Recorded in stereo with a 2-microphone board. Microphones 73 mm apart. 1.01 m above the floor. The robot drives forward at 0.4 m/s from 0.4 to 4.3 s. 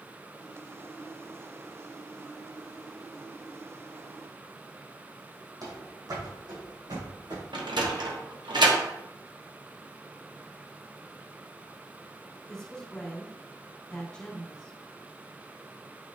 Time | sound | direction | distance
5.6 | running footsteps | 55° right (ahead or behind) | 3.5 m
7.5 | a sliding door | 85° right | 1.3 m
12.5 | a woman speaking | 10° left (ahead or behind) | 2.5 m